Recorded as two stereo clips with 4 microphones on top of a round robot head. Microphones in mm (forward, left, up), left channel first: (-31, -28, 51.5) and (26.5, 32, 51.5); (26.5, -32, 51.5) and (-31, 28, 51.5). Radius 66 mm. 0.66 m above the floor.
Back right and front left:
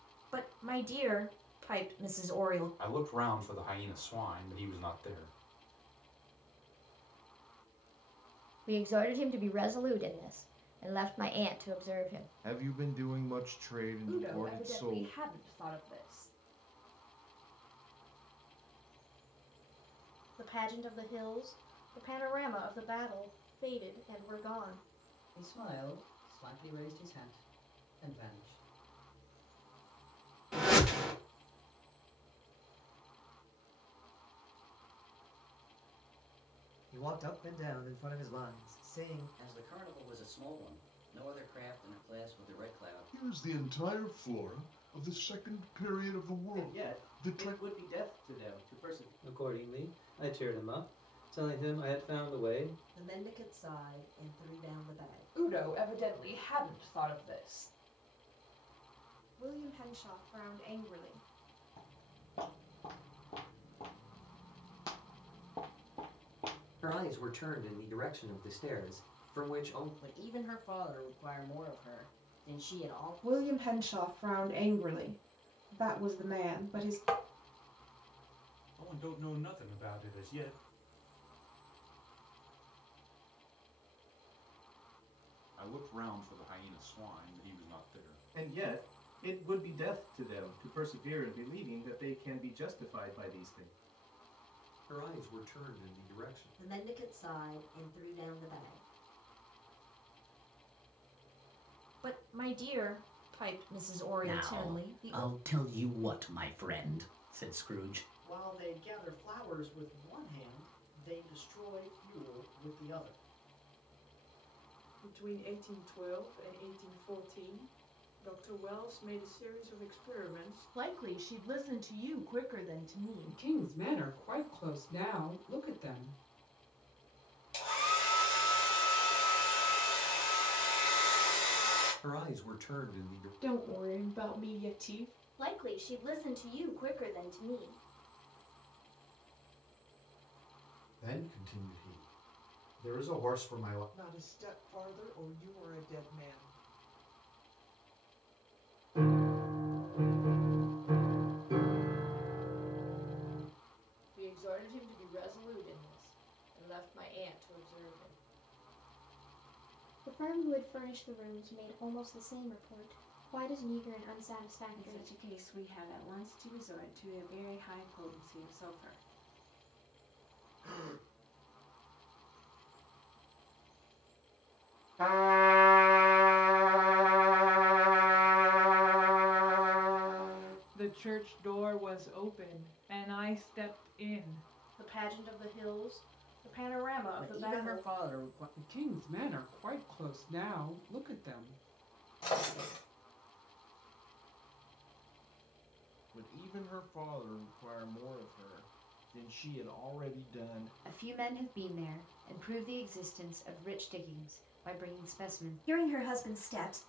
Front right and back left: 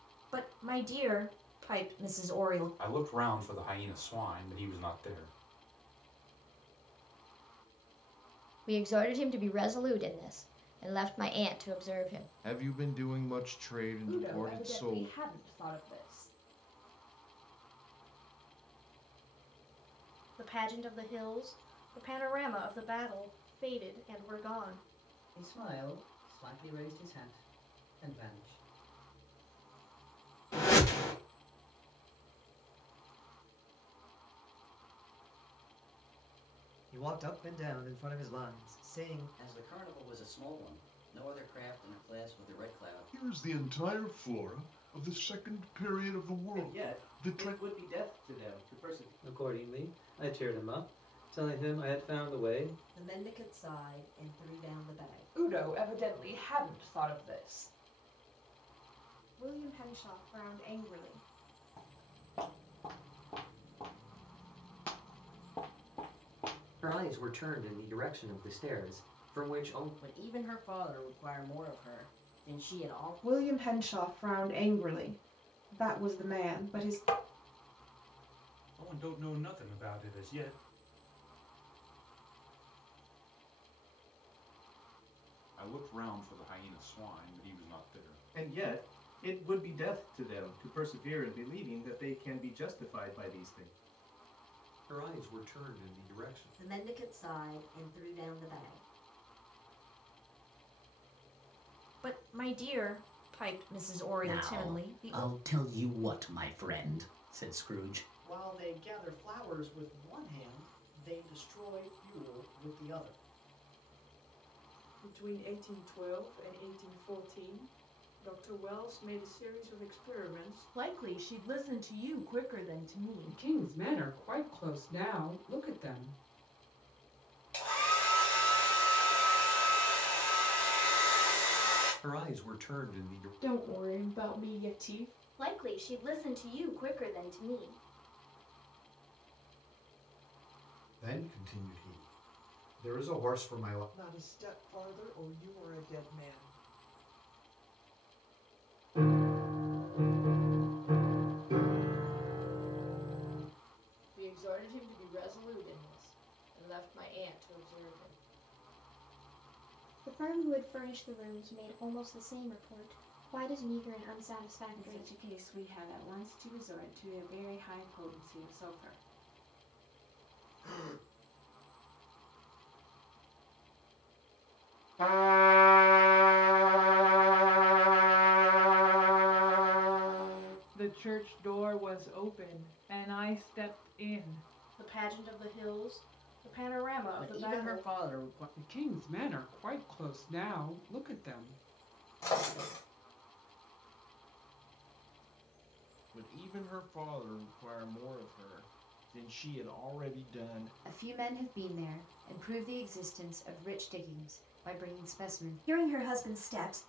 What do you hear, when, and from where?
0.3 s a woman speaking: 100° left, 1.0 m
2.8 s a man speaking: 95° right, 2 m
8.7 s a woman speaking: 55° left, 0.5 m
12.4 s a man speaking: 35° left, 0.5 m
14.1 s a woman speaking: 40° right, 0.7 m
20.4 s a woman speaking: 145° right, 0.9 m
25.4 s a man speaking: 105° right, 2.5 m
30.5 s a whoosh: 35° right, 1.1 m
36.9 s a man speaking: 140° right, 0.8 m
39.4 s a man speaking: 5° left, 1.1 m
43.1 s a man speaking: 120° right, 0.8 m
46.5 s a man speaking: 165° right, 1.4 m
49.2 s a man speaking: 115° right, 2 m
53.0 s a woman speaking: 40° left, 1.1 m
55.4 s a woman speaking: 155° right, 1.4 m
59.4 s a woman speaking: 35° right, 1.2 m
61.8 s footsteps: 135° right, 2 m; by 67.0 s 30° left, 1.2 m
66.8 s a man speaking: 160° right, 1.1 m
70.0 s a man speaking: 105° right, 0.8 m
73.2 s a woman speaking: 35° left, 0.8 m
77.1 s tapping: 45° right, 0.5 m
78.8 s a man speaking: 130° right, 2.5 m
85.6 s a man speaking: 10° left, 1.2 m
88.3 s a man speaking: 10° left, 1.4 m
94.9 s a man speaking: 155° right, 1.1 m
96.6 s a woman speaking: 135° right, 2.5 m
102.0 s a woman speaking: 55° left, 0.9 m
104.2 s a man speaking: 95° left, 0.7 m
108.2 s a man speaking: 130° right, 2.5 m
115.0 s a woman speaking: 85° right, 1.8 m
120.8 s a woman speaking: 85° left, 1.0 m
123.2 s a woman speaking: 105° right, 2.5 m
127.5 s a hair dryer: 120° right, 1.2 m
132.0 s a man speaking: 125° right, 1.0 m
133.4 s a woman speaking: 60° right, 1.3 m
135.4 s a woman speaking: 130° right, 2 m
141.0 s a man speaking: 135° right, 2.5 m
143.9 s a woman speaking: 80° right, 1.6 m
148.9 s a piano: 90° left, 0.7 m
154.2 s a woman speaking: 85° right, 1.5 m
160.1 s a woman speaking: 150° right, 0.9 m
164.8 s a woman speaking: 170° right, 1.4 m
170.6 s a gasp: 15° right, 1.1 m
175.0 s a trumpet: 25° right, 0.7 m
180.8 s a woman speaking: 60° right, 0.9 m
184.8 s a woman speaking: 65° right, 1.4 m
187.2 s a man speaking: 25° left, 0.7 m
188.6 s a woman speaking: 40° left, 0.8 m
192.2 s a drawer: 100° right, 0.5 m
196.1 s a man speaking: 130° right, 0.6 m
200.8 s a woman speaking: 100° left, 0.9 m
205.7 s a woman speaking: straight behind, 1.4 m